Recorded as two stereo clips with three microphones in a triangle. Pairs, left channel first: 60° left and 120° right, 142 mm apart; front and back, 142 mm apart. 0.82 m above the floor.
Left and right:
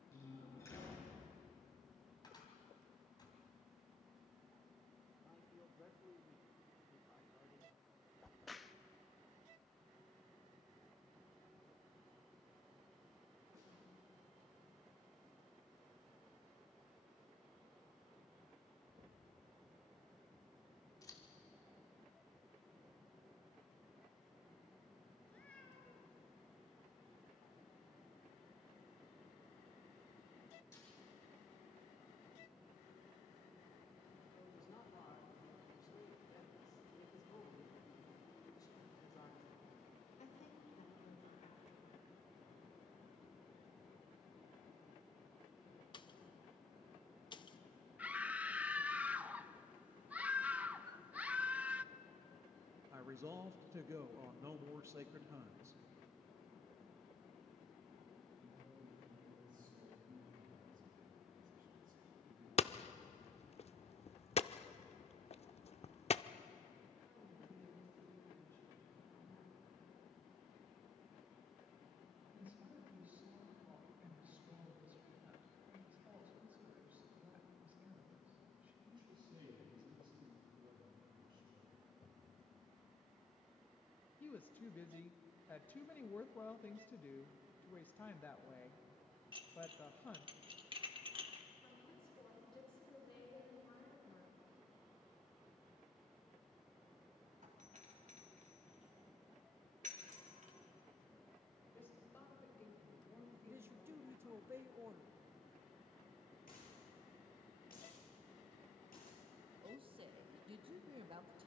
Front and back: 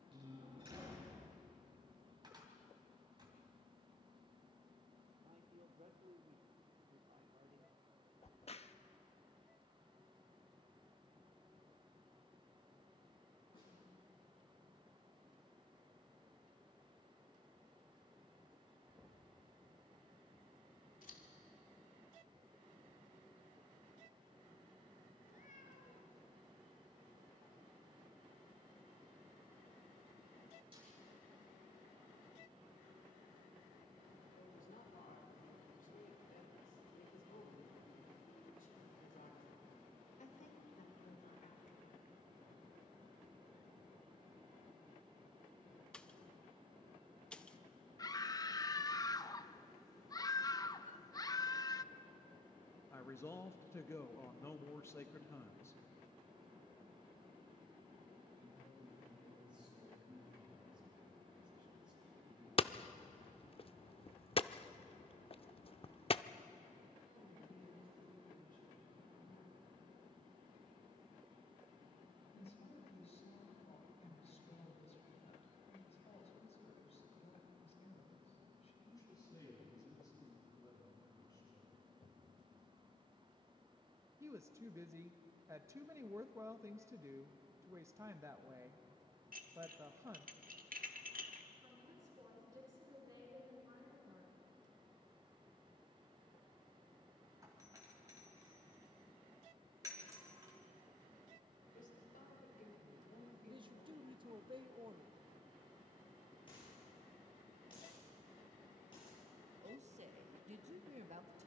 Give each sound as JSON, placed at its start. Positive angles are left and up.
{"t": 0.1, "sound": "a door slam", "azimuth_deg": 125, "distance_m": 10.0}
{"t": 2.2, "sound": "a cupboard door", "azimuth_deg": 120, "distance_m": 3.5}
{"t": 5.2, "sound": "a man speaking", "azimuth_deg": 145, "distance_m": 1.8}
{"t": 8.2, "sound": "a crack", "azimuth_deg": -30, "distance_m": 0.7}
{"t": 13.5, "sound": "a snare drum", "azimuth_deg": -55, "distance_m": 8.5}
{"t": 18.9, "sound": "footsteps", "azimuth_deg": -90, "distance_m": 7.0}
{"t": 21.0, "sound": "scissors", "azimuth_deg": -5, "distance_m": 2.5}
{"t": 25.2, "sound": "a cat meowing", "azimuth_deg": -20, "distance_m": 2.5}
{"t": 30.7, "sound": "a snare drum", "azimuth_deg": 125, "distance_m": 9.5}
{"t": 34.4, "sound": "a man speaking", "azimuth_deg": -5, "distance_m": 3.5}
{"t": 40.2, "sound": "a woman speaking", "azimuth_deg": 25, "distance_m": 3.0}
{"t": 45.9, "sound": "a pop", "azimuth_deg": 80, "distance_m": 0.7}
{"t": 48.0, "sound": "a scream", "azimuth_deg": -45, "distance_m": 0.6}
{"t": 50.8, "sound": "a flute", "azimuth_deg": 180, "distance_m": 1.2}
{"t": 52.9, "sound": "a man speaking", "azimuth_deg": -60, "distance_m": 0.9}
{"t": 58.4, "sound": "a man speaking", "azimuth_deg": -95, "distance_m": 5.5}
{"t": 62.6, "sound": "hammering", "azimuth_deg": 35, "distance_m": 0.5}
{"t": 67.0, "sound": "a woman speaking", "azimuth_deg": -15, "distance_m": 9.5}
{"t": 72.3, "sound": "a woman speaking", "azimuth_deg": -40, "distance_m": 4.0}
{"t": 78.8, "sound": "a man speaking", "azimuth_deg": -65, "distance_m": 7.5}
{"t": 82.0, "sound": "a cupboard door", "azimuth_deg": 20, "distance_m": 2.0}
{"t": 84.2, "sound": "a woman speaking", "azimuth_deg": 125, "distance_m": 0.9}
{"t": 89.3, "sound": "dishes clattering", "azimuth_deg": -175, "distance_m": 1.2}
{"t": 91.6, "sound": "a woman speaking", "azimuth_deg": 115, "distance_m": 8.0}
{"t": 97.4, "sound": "a doorbell", "azimuth_deg": -115, "distance_m": 3.0}
{"t": 101.7, "sound": "a woman speaking", "azimuth_deg": -15, "distance_m": 4.0}
{"t": 103.5, "sound": "a man speaking", "azimuth_deg": 180, "distance_m": 1.0}
{"t": 106.5, "sound": "a dropped coin", "azimuth_deg": 55, "distance_m": 8.0}
{"t": 109.6, "sound": "a woman speaking", "azimuth_deg": -160, "distance_m": 1.1}